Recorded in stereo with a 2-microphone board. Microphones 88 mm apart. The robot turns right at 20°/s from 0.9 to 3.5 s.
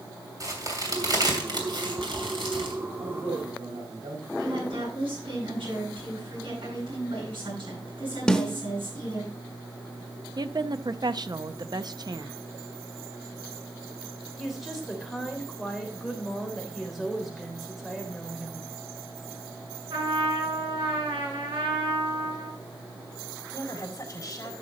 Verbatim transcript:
You have doubtless been adjured to forget everything but your subject. This advice says either. You've been the professional with the best chance. He is just the kind, quiet, good monk that he has always been since I have known him. Never had such a shadow.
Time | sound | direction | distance
0.4 | a crack | 40° right (ahead or behind) | 2.5 m
3.0 | a man speaking | 80° right | 5.5 m
4.4 | a woman speaking | 85° right | 10 m
8.3 | a snare drum | 10° left (ahead or behind) | 0.8 m
10.4 | a woman speaking | 50° right (ahead or behind) | 0.5 m
14.4 | a woman speaking | centre (ahead or behind) | 3.5 m
19.9 | a trumpet | 80° right | 3.5 m
23.5 | a woman speaking | 35° left (ahead or behind) | 4 m